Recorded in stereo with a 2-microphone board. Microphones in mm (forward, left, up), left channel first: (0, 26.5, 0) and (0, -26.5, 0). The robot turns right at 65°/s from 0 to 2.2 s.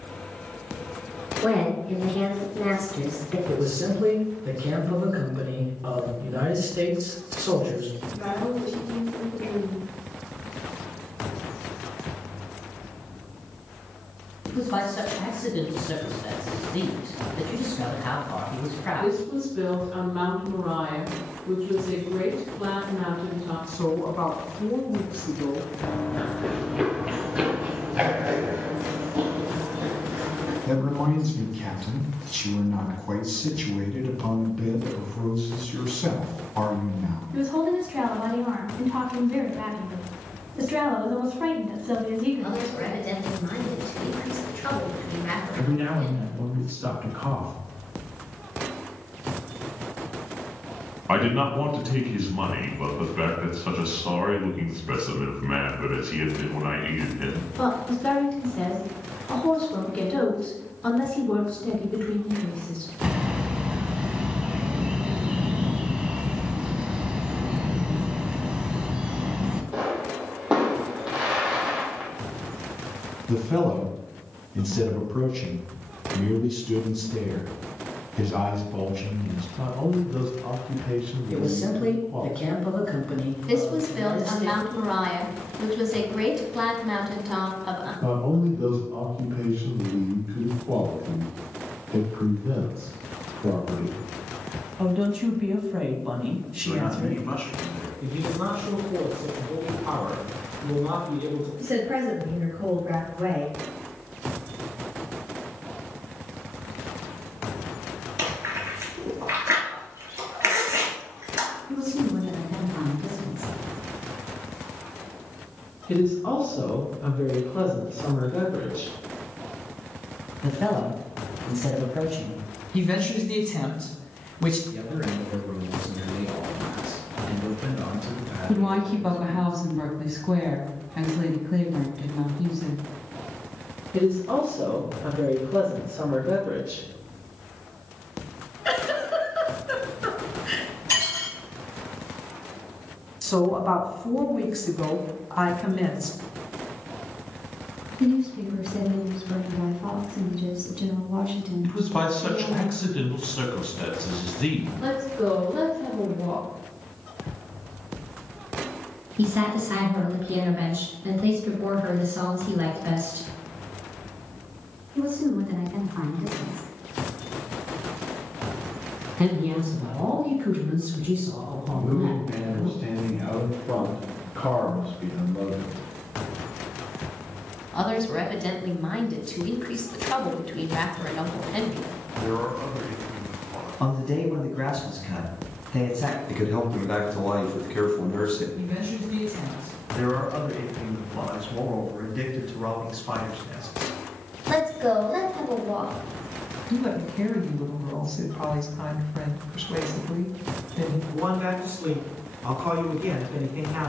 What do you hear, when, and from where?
1.4 s a woman speaking: 15° right, 2 m; by 3.4 s 35° left, 2 m
3.5 s a man speaking: 55° right (ahead or behind), 2 m
8.1 s a woman speaking: 40° left (ahead or behind), 2 m
14.5 s a man speaking: 35° left (ahead or behind), 1.3 m
19.0 s a woman speaking: 25° right (ahead or behind), 2.5 m
23.7 s a woman speaking: 40° left (ahead or behind), 1.6 m
25.8 s running footsteps: 35° left (ahead or behind), 0.6 m; by 30.6 s 40° right (ahead or behind), 2.5 m
30.7 s a man speaking: 5° left (ahead or behind), 1.7 m
37.3 s a woman speaking: 25° right (ahead or behind), 1.1 m
42.4 s a woman speaking: 55° left (ahead or behind), 3 m
45.6 s a man speaking: 40° right (ahead or behind), 2.5 m
51.1 s a man speaking: 20° right (ahead or behind), 1.3 m
57.6 s a woman speaking: 25° left (ahead or behind), 2 m
63.0 s a bird: 20° right (ahead or behind), 0.6 m
69.7 s a pop: 15° right (ahead or behind), 1.6 m
73.3 s a man speaking: centre (ahead or behind), 1.1 m
79.6 s a man speaking: 20° right (ahead or behind), 1.0 m
81.3 s a man speaking: 20° left (ahead or behind), 1.7 m
83.5 s a woman speaking: 5° right (ahead or behind), 1.4 m
88.0 s a man speaking: 55° right (ahead or behind), 3.5 m
94.8 s a woman speaking: 15° right (ahead or behind), 1.1 m
96.6 s a man speaking: 30° left (ahead or behind), 1.9 m
98.0 s a man speaking: 35° right (ahead or behind), 2 m
101.6 s a woman speaking: 50° right (ahead or behind), 2.5 m
108.2 s chewing: 65° right (ahead or behind), 1.7 m
111.7 s a woman speaking: 10° right (ahead or behind), 2.5 m
115.9 s a woman speaking: 40° left (ahead or behind), 2.5 m
120.4 s a man speaking: centre (ahead or behind), 1.4 m
122.7 s a man speaking: 20° left (ahead or behind), 1.3 m
124.7 s a man speaking: 20° right (ahead or behind), 2.5 m
128.5 s a woman speaking: 5° right (ahead or behind), 1.0 m
133.9 s a woman speaking: 45° right (ahead or behind), 3.5 m
138.7 s a giggle: 5° left (ahead or behind), 1.1 m
140.9 s dishes clattering: 65° left (ahead or behind), 2.5 m
143.2 s a woman speaking: 5° left (ahead or behind), 1.0 m
148.0 s a woman speaking: 15° right (ahead or behind), 1.4 m
151.6 s a man speaking: 20° left (ahead or behind), 1.1 m
154.8 s a woman speaking: 10° right (ahead or behind), 1.7 m
159.2 s a woman speaking: 45° right (ahead or behind), 2.5 m
164.9 s a woman speaking: 35° right (ahead or behind), 1.5 m
169.2 s a man speaking: 35° right (ahead or behind), 1.4 m
171.7 s a man speaking: centre (ahead or behind), 2 m
177.7 s a woman speaking: 20° left (ahead or behind), 1.0 m
182.2 s a man speaking: 5° left (ahead or behind), 1.0 m
183.8 s a man speaking: 20° left (ahead or behind), 1.3 m
186.3 s a man speaking: 20° left (ahead or behind), 1.3 m
188.6 s a man speaking: 40° right (ahead or behind), 1.8 m
190.0 s a man speaking: 5° right (ahead or behind), 1.4 m
194.5 s a woman speaking: 20° right (ahead or behind), 1.3 m
196.7 s a woman speaking: 10° left (ahead or behind), 1.1 m
201.1 s a man speaking: 45° right (ahead or behind), 1.5 m